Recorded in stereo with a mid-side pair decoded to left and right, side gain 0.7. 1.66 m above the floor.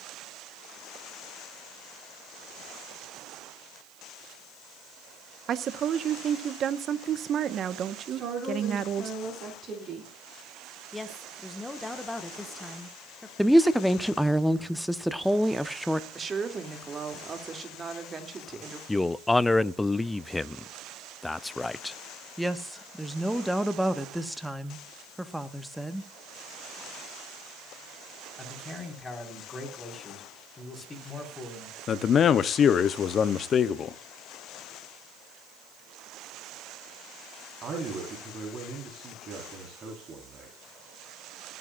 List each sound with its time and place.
5.5 s a woman speaking: 40° right, 1.4 m
8.1 s a woman speaking: 40° right, 6 m
10.9 s a woman speaking: 10° left, 1.8 m
13.4 s a woman speaking: straight ahead, 1.2 m
16.1 s a woman speaking: 25° right, 3 m
18.9 s a man speaking: 10° left, 0.6 m
22.4 s a woman speaking: straight ahead, 1.6 m
28.4 s a man speaking: 20° left, 5.5 m
31.9 s a man speaking: 40° left, 1.0 m
37.6 s a man speaking: 35° right, 5 m